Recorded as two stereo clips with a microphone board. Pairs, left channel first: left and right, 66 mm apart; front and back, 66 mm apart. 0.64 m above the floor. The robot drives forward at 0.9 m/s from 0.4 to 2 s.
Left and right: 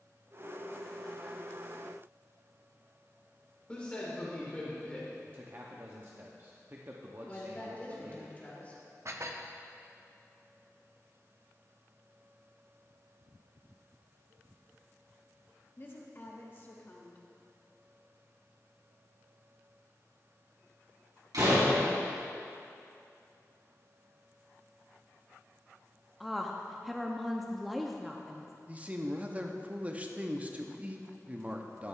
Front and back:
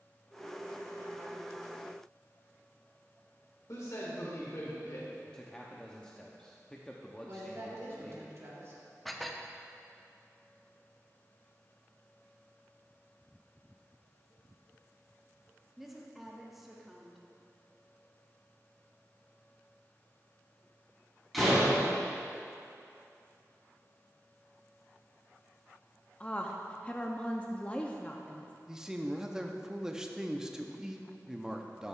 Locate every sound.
3.7 s a man speaking: 20° left, 1.7 m
5.3 s a man speaking: 70° right, 0.6 m
7.3 s a man speaking: 150° left, 2 m
9.1 s dishes clattering: 90° right, 0.5 m
15.8 s a woman speaking: 95° left, 1.1 m
21.3 s a door slam: 90° right, 3.5 m
26.2 s a woman speaking: 5° right, 0.5 m
28.7 s a man speaking: 110° right, 0.6 m